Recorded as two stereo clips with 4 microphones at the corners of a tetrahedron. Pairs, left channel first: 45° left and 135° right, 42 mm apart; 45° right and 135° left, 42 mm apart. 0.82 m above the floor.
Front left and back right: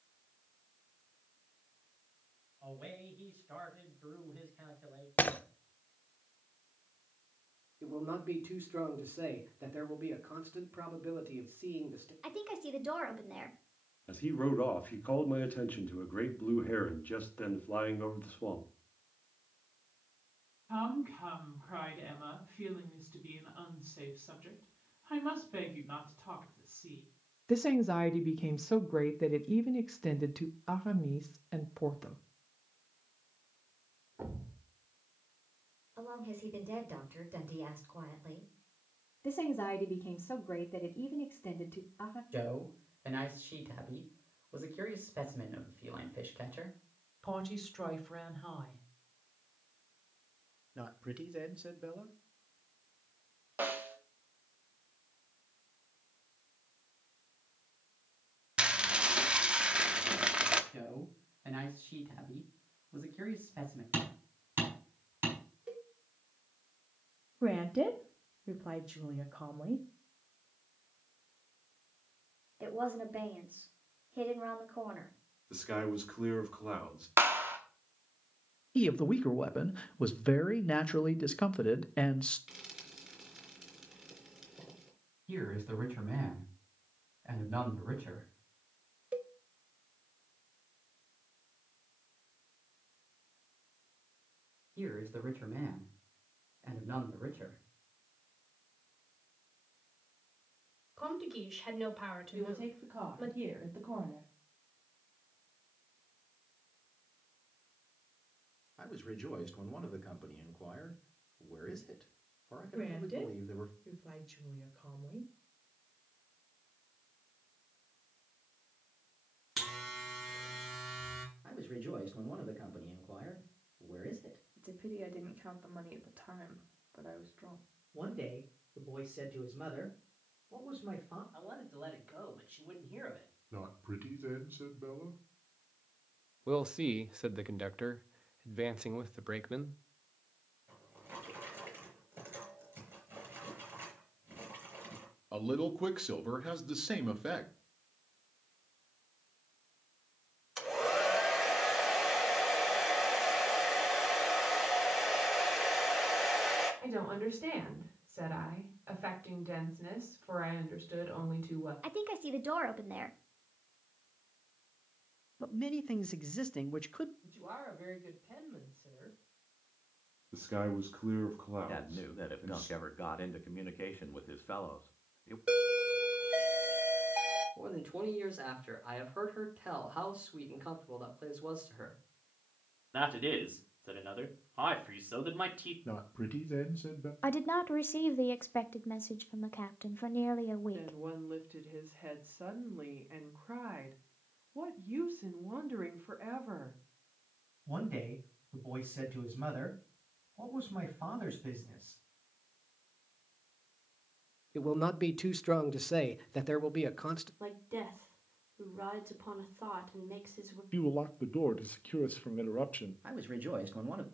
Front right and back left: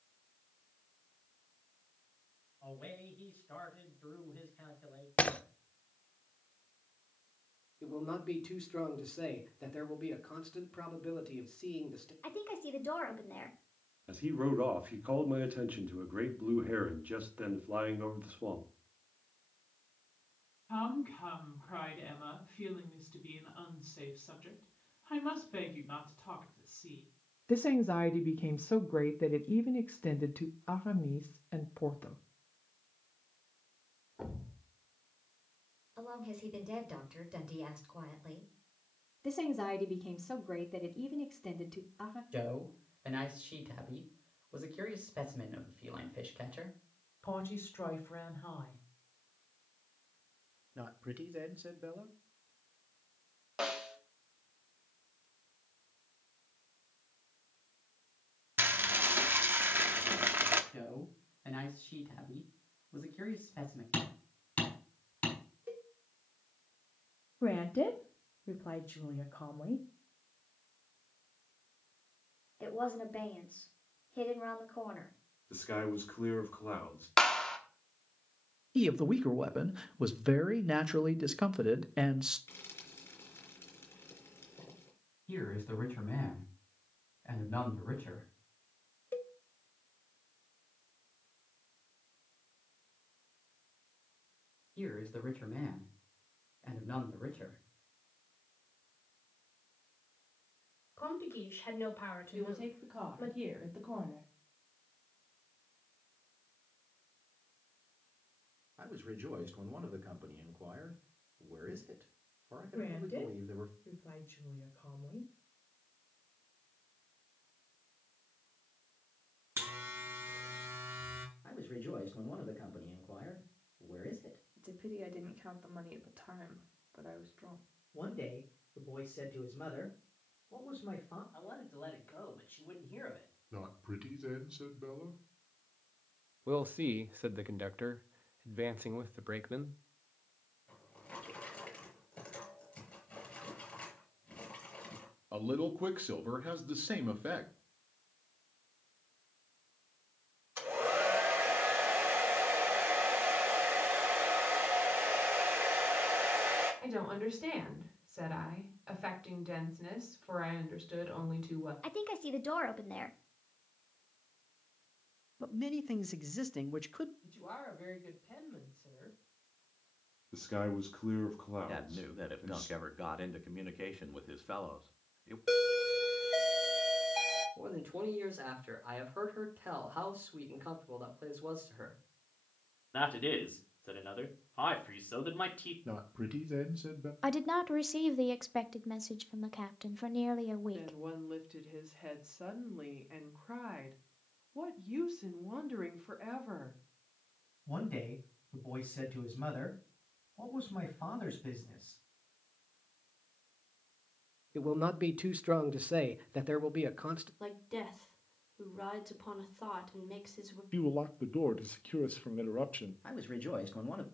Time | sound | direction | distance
2.6 | a man speaking | 95° right | 5.5 m
5.2 | breaking glass | 5° left | 0.6 m
7.8 | a man speaking | 120° right | 2.5 m
12.2 | a woman speaking | 65° right | 1.8 m
14.1 | a man speaking | 90° left | 1.5 m
20.7 | a woman speaking | 90° right | 5 m
27.5 | a woman speaking | 45° right | 0.7 m
34.2 | a thud | 145° right | 0.8 m
36.0 | a woman speaking | 160° right | 3.5 m
39.2 | a woman speaking | 40° left | 1.3 m
42.3 | a man speaking | 170° right | 3.5 m
47.2 | a woman speaking | 40° right | 2.5 m
50.8 | a man speaking | 170° left | 1.3 m
53.6 | a snare drum | 155° right | 2 m
58.6 | dishes clattering | 165° left | 0.9 m
60.7 | a man speaking | 95° right | 4.5 m
63.9 | hammering | 100° right | 6 m
65.7 | a cowbell | 165° left | 2.5 m
67.4 | a woman speaking | 65° right | 1.0 m
72.6 | a woman speaking | 95° right | 2 m
75.5 | a man speaking | 70° right | 2.5 m
77.2 | a clap | 120° right | 1.5 m
78.8 | a man speaking | 75° left | 0.7 m
82.5 | frying | 60° right | 4 m
85.3 | a man speaking | 90° right | 5 m
89.1 | a cowbell | 80° right | 0.9 m
94.8 | a man speaking | 105° right | 3.5 m
101.0 | a woman speaking | 50° right | 3.5 m
102.3 | a woman speaking | 155° right | 2 m
108.8 | a man speaking | 125° left | 2.5 m
112.7 | a woman speaking | 45° right | 4 m
119.6 | a buzzer | 135° left | 3 m
121.4 | a man speaking | 85° right | 2.5 m
124.6 | a woman speaking | 175° right | 2 m
127.9 | a man speaking | 75° right | 2.5 m
131.3 | a man speaking | 85° right | 5 m
133.5 | a man speaking | 160° right | 2 m
136.5 | a man speaking | 160° left | 0.6 m
140.7 | a drawer | 110° right | 5.5 m
145.3 | a man speaking | 155° left | 1.3 m
150.6 | a hair dryer | 140° left | 3 m
156.8 | a woman speaking | 155° right | 3.5 m
161.8 | a woman speaking | 100° right | 1.0 m
165.4 | a man speaking | 25° left | 0.5 m
167.2 | a woman speaking | 105° right | 4.5 m
170.3 | a man speaking | 120° right | 1.1 m
171.7 | a man speaking | 55° left | 1.2 m
175.5 | a doorbell | 145° right | 1.2 m
177.6 | a man speaking | 170° left | 2 m
182.9 | a man speaking | 90° right | 2 m
185.8 | a man speaking | 80° left | 1.0 m
187.2 | a woman speaking | 45° left | 0.7 m
190.7 | a woman speaking | 160° right | 1.5 m
197.7 | a man speaking | 105° right | 6 m
204.6 | a man speaking | 125° left | 0.6 m
207.4 | a woman speaking | 140° right | 2.5 m
210.7 | a man speaking | straight ahead | 0.8 m
213.0 | a man speaking | 95° right | 1.6 m